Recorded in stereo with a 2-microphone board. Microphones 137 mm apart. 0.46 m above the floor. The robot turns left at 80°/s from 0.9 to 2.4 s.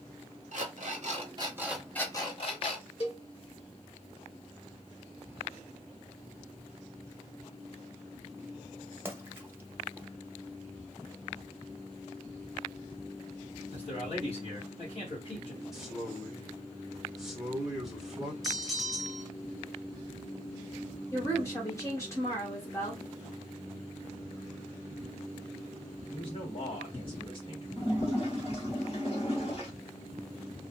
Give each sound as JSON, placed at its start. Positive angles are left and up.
{"t": 0.5, "sound": "an alarm clock", "azimuth_deg": -105, "distance_m": 1.4}
{"t": 3.0, "sound": "a cowbell", "side_deg": 45, "distance_m": 1.8}
{"t": 9.1, "sound": "a splash", "side_deg": -15, "distance_m": 1.0}
{"t": 13.7, "sound": "a man speaking", "side_deg": 45, "distance_m": 2.0}
{"t": 15.6, "sound": "a man speaking", "side_deg": -5, "distance_m": 1.4}
{"t": 18.4, "sound": "a bell", "side_deg": 0, "distance_m": 1.3}
{"t": 21.1, "sound": "a woman speaking", "side_deg": 25, "distance_m": 1.2}
{"t": 26.1, "sound": "a man speaking", "side_deg": 35, "distance_m": 1.4}
{"t": 27.8, "sound": "a splash", "side_deg": 45, "distance_m": 1.6}